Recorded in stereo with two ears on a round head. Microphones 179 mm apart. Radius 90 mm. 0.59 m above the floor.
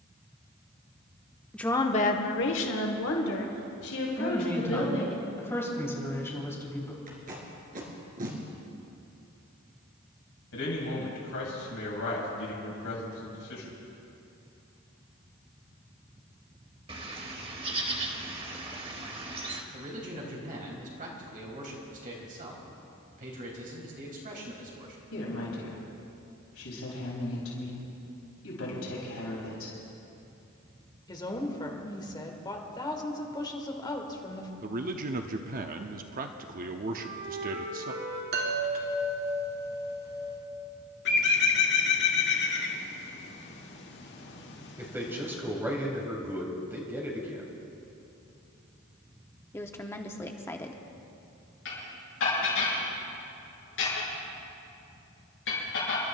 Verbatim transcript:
Drawn by admiration and wonder, she In the approached the meantime, building. the first consideration was to be pre- At any moment, a crisis may arise, needing her presence and decision. The religion of Japan is practically a worship of the state itself. Patriotism is the expression of this worship. Here, my dear. She said, handing it to me. You better take care of it. His own firm, he said, bought thousands of bushels of oats from the... The religion of Japan is practically a worship of the state itself. If they just go right into her good, they get it again. He was tremendously excited.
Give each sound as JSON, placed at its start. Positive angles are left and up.
{"t": 1.5, "sound": "a woman speaking", "side_deg": 5, "distance_m": 1.0}
{"t": 4.2, "sound": "a woman speaking", "side_deg": 10, "distance_m": 3.0}
{"t": 7.1, "sound": "tape being pulled", "side_deg": -45, "distance_m": 3.5}
{"t": 10.5, "sound": "a man speaking", "side_deg": 70, "distance_m": 3.5}
{"t": 16.9, "sound": "a bird", "side_deg": -25, "distance_m": 1.2}
{"t": 19.7, "sound": "a man speaking", "side_deg": -40, "distance_m": 3.5}
{"t": 25.1, "sound": "a woman speaking", "side_deg": 75, "distance_m": 4.5}
{"t": 31.1, "sound": "a woman speaking", "side_deg": 20, "distance_m": 1.9}
{"t": 34.6, "sound": "a man speaking", "side_deg": -40, "distance_m": 0.7}
{"t": 36.9, "sound": "a flute", "side_deg": -55, "distance_m": 6.0}
{"t": 38.3, "sound": "a chime", "side_deg": -55, "distance_m": 2.0}
{"t": 41.0, "sound": "a bird", "side_deg": 55, "distance_m": 1.6}
{"t": 44.8, "sound": "a man speaking", "side_deg": -10, "distance_m": 3.0}
{"t": 49.5, "sound": "a woman speaking", "side_deg": 10, "distance_m": 0.8}
{"t": 51.6, "sound": "dishes clattering", "side_deg": 65, "distance_m": 5.5}